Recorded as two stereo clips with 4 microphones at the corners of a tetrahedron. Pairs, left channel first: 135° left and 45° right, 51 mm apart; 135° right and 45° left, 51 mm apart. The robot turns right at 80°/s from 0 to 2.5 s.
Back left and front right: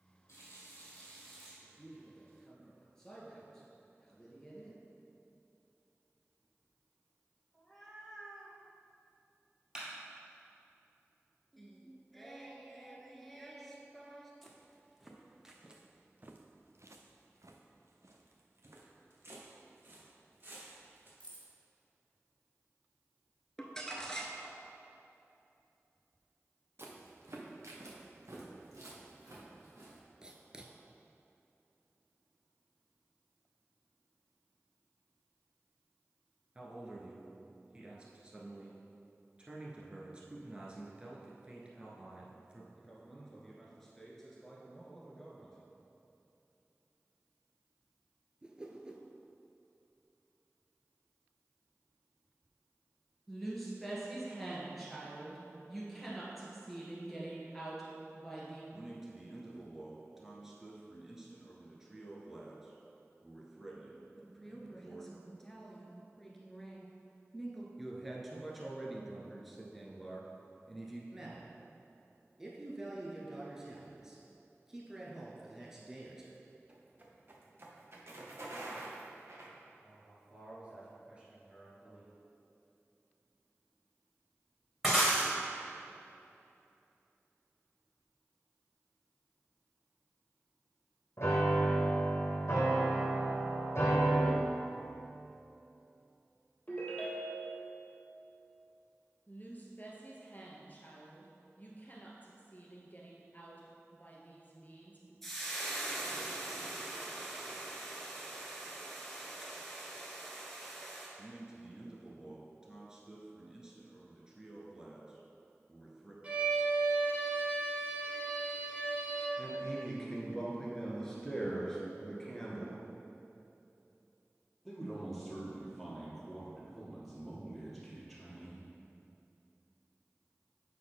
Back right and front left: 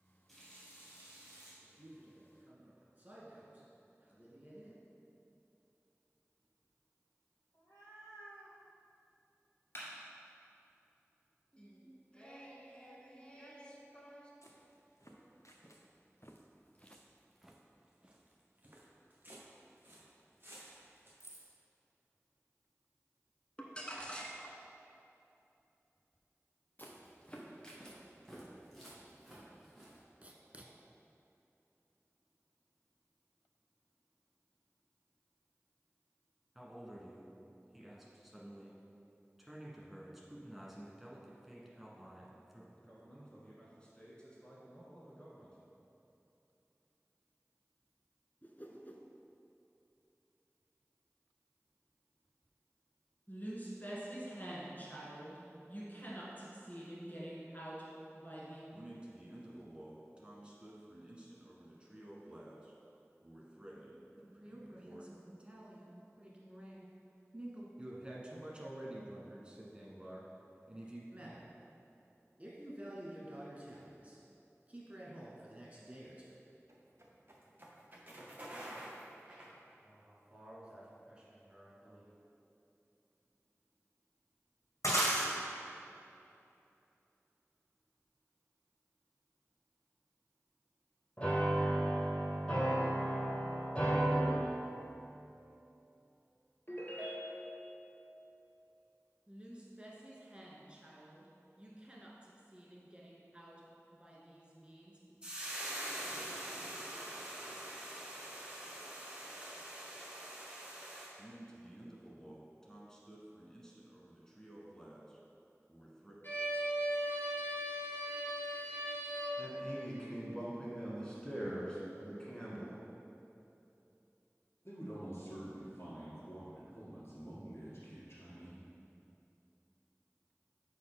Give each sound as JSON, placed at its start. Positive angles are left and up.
{"t": 0.3, "sound": "a running tap", "azimuth_deg": 135, "distance_m": 2.5}
{"t": 1.6, "sound": "a man speaking", "azimuth_deg": -10, "distance_m": 1.8}
{"t": 7.5, "sound": "a cat meowing", "azimuth_deg": -135, "distance_m": 1.9}
{"t": 9.8, "sound": "a clap", "azimuth_deg": -115, "distance_m": 2.0}
{"t": 11.5, "sound": "singing", "azimuth_deg": -150, "distance_m": 0.7}
{"t": 14.4, "sound": "footsteps", "azimuth_deg": -140, "distance_m": 1.8}
{"t": 21.2, "sound": "keys jangling", "azimuth_deg": -160, "distance_m": 2.5}
{"t": 23.6, "sound": "crumpling", "azimuth_deg": -170, "distance_m": 0.8}
{"t": 26.8, "sound": "footsteps", "azimuth_deg": -85, "distance_m": 1.2}
{"t": 30.2, "sound": "writing", "azimuth_deg": 10, "distance_m": 0.6}
{"t": 36.5, "sound": "a man speaking", "azimuth_deg": -40, "distance_m": 1.2}
{"t": 42.8, "sound": "a man speaking", "azimuth_deg": -160, "distance_m": 1.6}
{"t": 48.4, "sound": "a whoosh", "azimuth_deg": -110, "distance_m": 0.6}
{"t": 53.3, "sound": "a woman speaking", "azimuth_deg": -135, "distance_m": 1.8}
{"t": 58.7, "sound": "a man speaking", "azimuth_deg": 20, "distance_m": 1.2}
{"t": 64.2, "sound": "a woman speaking", "azimuth_deg": 60, "distance_m": 1.1}
{"t": 67.8, "sound": "a man speaking", "azimuth_deg": 40, "distance_m": 1.0}
{"t": 71.1, "sound": "a man speaking", "azimuth_deg": 20, "distance_m": 1.3}
{"t": 76.7, "sound": "footsteps", "azimuth_deg": 20, "distance_m": 1.4}
{"t": 79.8, "sound": "a man speaking", "azimuth_deg": -5, "distance_m": 2.0}
{"t": 84.8, "sound": "breaking glass", "azimuth_deg": -130, "distance_m": 2.0}
{"t": 91.2, "sound": "a piano", "azimuth_deg": 160, "distance_m": 1.7}
{"t": 96.7, "sound": "a ringtone", "azimuth_deg": -170, "distance_m": 1.5}
{"t": 99.3, "sound": "a woman speaking", "azimuth_deg": 100, "distance_m": 1.4}
{"t": 105.2, "sound": "frying", "azimuth_deg": 60, "distance_m": 1.6}
{"t": 111.2, "sound": "a man speaking", "azimuth_deg": -85, "distance_m": 1.2}
{"t": 116.2, "sound": "a violin", "azimuth_deg": -105, "distance_m": 2.0}
{"t": 119.4, "sound": "a man speaking", "azimuth_deg": -170, "distance_m": 1.5}
{"t": 124.7, "sound": "a man speaking", "azimuth_deg": -140, "distance_m": 2.0}